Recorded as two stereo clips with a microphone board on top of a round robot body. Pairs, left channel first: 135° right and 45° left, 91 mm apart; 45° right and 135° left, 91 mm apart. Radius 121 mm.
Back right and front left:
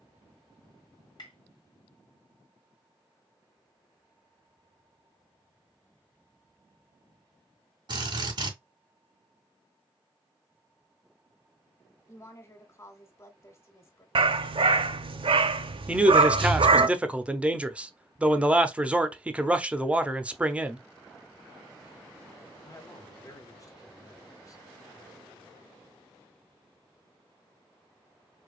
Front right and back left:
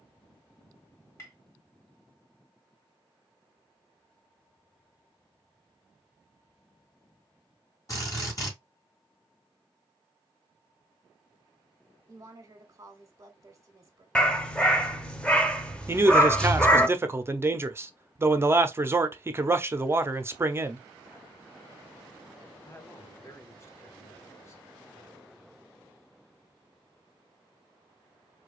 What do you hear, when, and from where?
1.2 s tapping: 100° right, 1.6 m
7.9 s a drill: 10° left, 3 m
12.1 s a woman speaking: straight behind, 1.6 m
14.2 s a dog barking: 30° left, 0.7 m
15.9 s a man speaking: 110° left, 0.8 m
22.6 s a man speaking: 95° right, 1.3 m